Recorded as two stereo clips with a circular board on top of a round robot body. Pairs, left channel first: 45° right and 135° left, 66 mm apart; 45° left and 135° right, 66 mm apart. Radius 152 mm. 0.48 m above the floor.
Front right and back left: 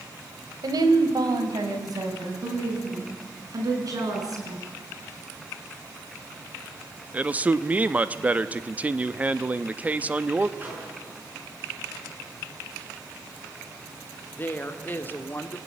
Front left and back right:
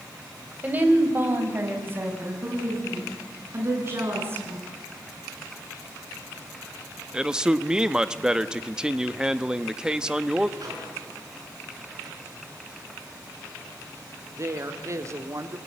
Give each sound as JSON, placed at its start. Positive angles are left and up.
{"t": 0.6, "sound": "a woman speaking", "azimuth_deg": 160, "distance_m": 3.0}
{"t": 7.1, "sound": "a man speaking", "azimuth_deg": 160, "distance_m": 1.1}
{"t": 10.6, "sound": "a microwave", "azimuth_deg": -160, "distance_m": 7.5}
{"t": 14.3, "sound": "a woman speaking", "azimuth_deg": -100, "distance_m": 2.0}